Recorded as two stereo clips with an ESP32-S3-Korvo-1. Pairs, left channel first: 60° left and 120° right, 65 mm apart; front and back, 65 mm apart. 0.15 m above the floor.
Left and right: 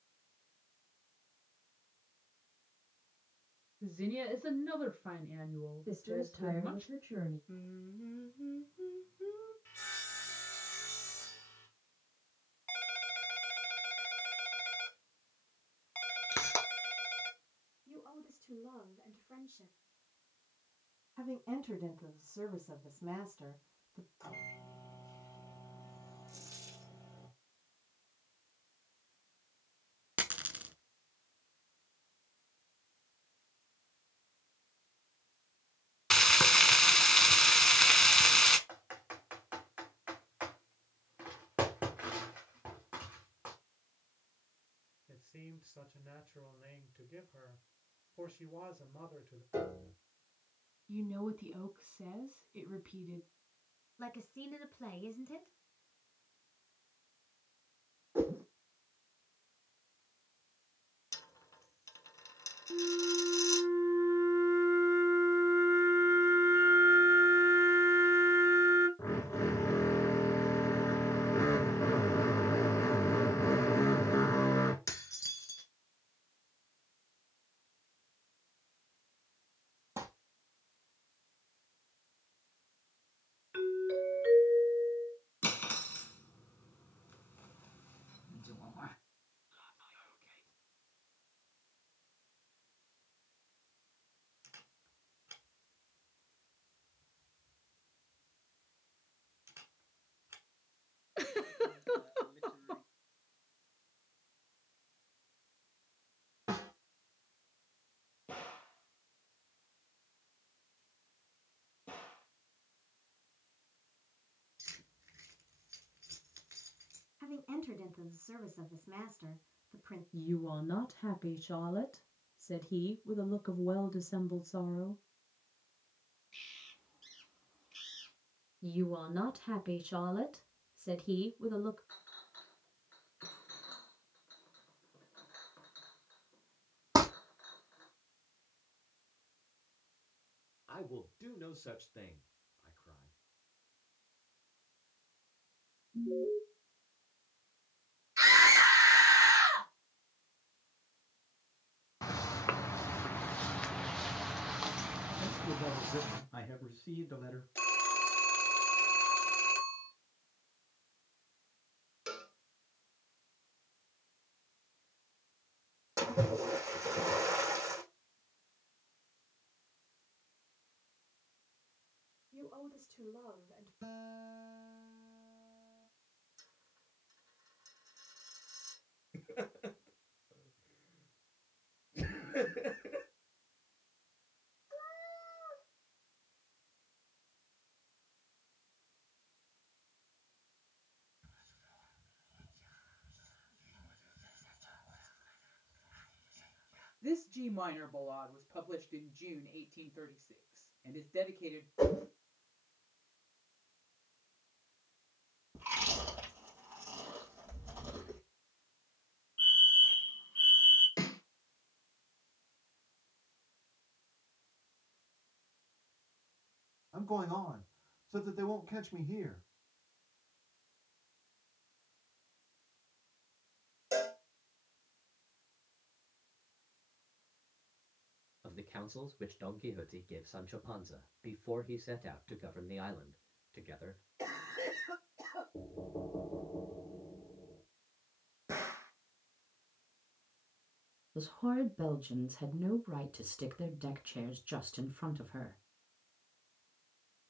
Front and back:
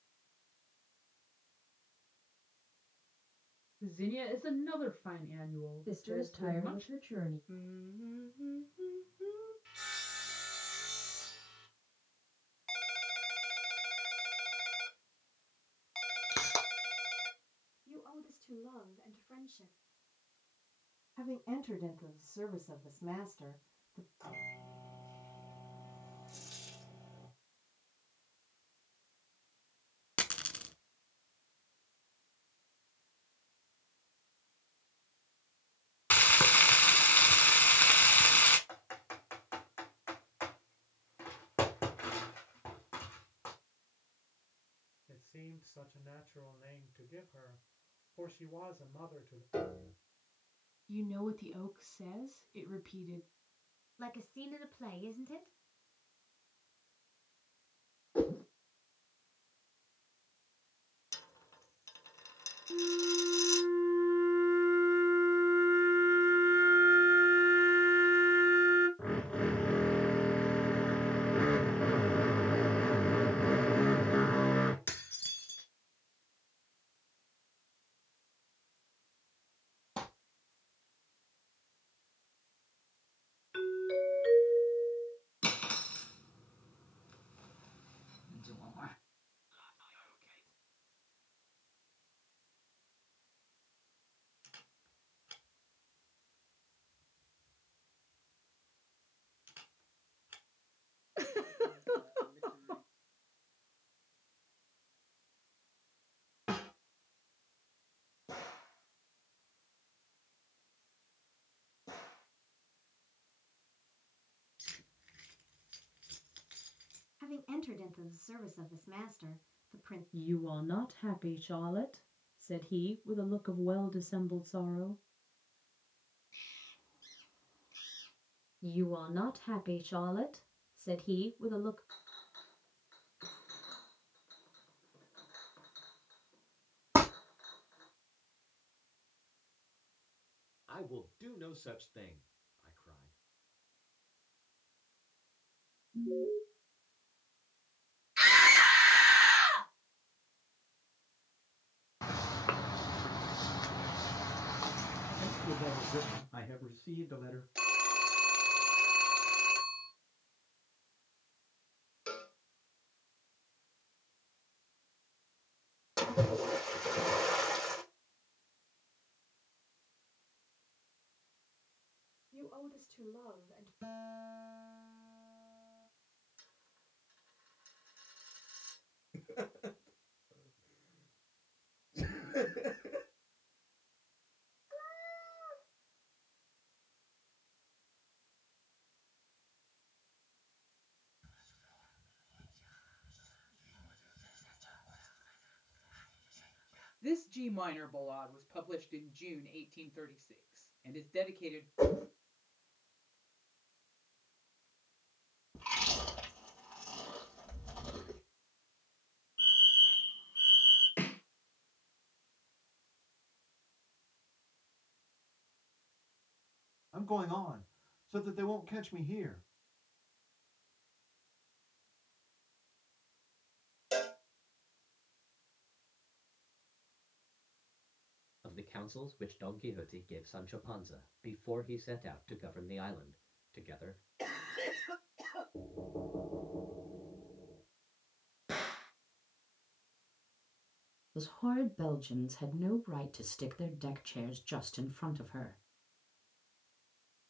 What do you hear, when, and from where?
3.8 s a woman speaking: 60° right, 2 m
5.9 s a woman speaking: 115° right, 2.0 m
7.5 s singing: 40° left, 1.5 m
9.7 s sawing: 100° left, 1.9 m
12.7 s a ringtone: 70° left, 0.8 m
16.3 s a pop: 20° left, 1.1 m
17.9 s a woman speaking: 60° right, 3.5 m
21.2 s a woman speaking: 60° right, 3.5 m
24.2 s a microwave: 30° left, 3 m
26.3 s a dropped coin: 90° right, 3 m
30.2 s a dropped coin: 65° right, 0.5 m
36.1 s frying: 20° right, 0.7 m
38.7 s typing on a keyboard: 55° right, 3 m
45.1 s a man speaking: 55° right, 3.5 m
49.5 s a piano: 75° right, 3.5 m
50.9 s a woman speaking: 95° right, 1.2 m
54.0 s a woman speaking: 40° left, 1.7 m
58.1 s a whoosh: 65° right, 1.0 m
61.1 s a dropped coin: 30° left, 0.6 m
62.7 s a flute: 150° right, 0.7 m
69.0 s a drill: 70° left, 1.1 m
74.9 s dishes clattering: 45° left, 1.2 m
80.0 s crumpling: 75° right, 2 m
83.5 s a doorbell: 75° right, 3 m
85.4 s cutlery clinking: 45° left, 0.8 m
89.5 s whispering: 140° right, 1.1 m
94.4 s a camera shutter: 135° right, 1.6 m
101.2 s a giggle: 145° left, 0.6 m
106.5 s a snare drum: 95° right, 3 m
108.3 s a gunshot: 10° right, 2.0 m
114.6 s keys jangling: 115° right, 1.7 m
117.2 s a woman speaking: 120° right, 1.6 m
120.1 s a woman speaking: 55° left, 1.6 m
126.3 s a bird: 25° right, 2 m
128.6 s a woman speaking: 60° right, 1.8 m
131.9 s a clink: 25° left, 1.4 m
136.9 s crumpling: 130° right, 1.1 m
140.7 s a man speaking: 70° left, 2.5 m
145.9 s an alarm: 45° right, 3 m
148.2 s a scream: 100° right, 3 m
152.0 s footsteps: 35° left, 1.1 m; by 156.2 s 60° right, 1.7 m
155.2 s a man speaking: 15° left, 1.8 m
157.6 s a phone ringing: 105° left, 1.2 m
162.1 s a cowbell: 55° right, 0.5 m
166.0 s a splash: 85° right, 3.5 m
172.3 s a woman speaking: 65° right, 4 m
173.8 s a guitar: 130° right, 2 m
176.4 s a dropped coin: 115° right, 3 m
179.1 s laughter: straight ahead, 2.5 m
184.7 s a cat meowing: 65° left, 1.6 m
191.2 s whispering: 75° right, 1.7 m
197.0 s a woman speaking: 90° right, 3 m
201.8 s a whoosh: 35° left, 2.5 m
205.6 s chewing: 65° right, 3.5 m
209.4 s a fire alarm: 15° left, 3 m
211.0 s a snare drum: 60° left, 0.7 m
216.9 s a man speaking: 95° right, 3.5 m
223.9 s a cowbell: 85° right, 2.5 m
228.4 s a man speaking: 65° right, 2 m
234.2 s a cough: 90° right, 3 m
235.5 s knocking: 40° left, 2.5 m
238.5 s a gunshot: 95° right, 0.9 m
241.2 s a woman speaking: 70° right, 1.9 m